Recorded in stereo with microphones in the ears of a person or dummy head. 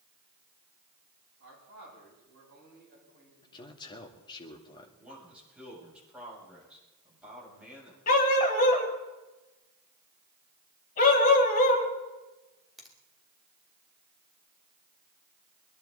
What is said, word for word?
Our fathers were only acquainted. I cannot tell, she replied. One was Pilgrim's Progress, about a man that...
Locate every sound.
1.4 s a man speaking: 65° right (ahead or behind), 9.5 m; by 4.2 s 45° right (ahead or behind), 9 m
3.4 s a man speaking: 20° left (ahead or behind), 2.5 m
5.0 s a man speaking: 10° right (ahead or behind), 8 m
8.1 s a dog barking: 40° left (ahead or behind), 3 m
12.8 s a finger snap: 5° right (ahead or behind), 2.5 m